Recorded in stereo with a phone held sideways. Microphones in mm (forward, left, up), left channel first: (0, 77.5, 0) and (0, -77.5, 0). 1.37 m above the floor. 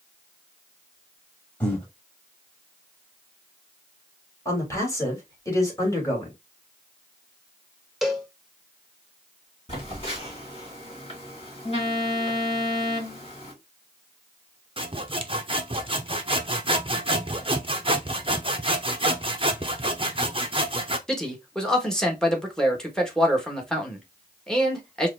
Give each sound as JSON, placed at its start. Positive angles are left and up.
{"t": 1.6, "sound": "breathing", "side_deg": 10, "distance_m": 1.6}
{"t": 4.5, "sound": "a man speaking", "side_deg": 20, "distance_m": 2.5}
{"t": 8.0, "sound": "a cowbell", "side_deg": -5, "distance_m": 1.3}
{"t": 9.7, "sound": "a phone buzzing", "side_deg": 40, "distance_m": 3.0}
{"t": 14.8, "sound": "sawing", "side_deg": -35, "distance_m": 0.7}
{"t": 21.1, "sound": "a man speaking", "side_deg": 5, "distance_m": 1.5}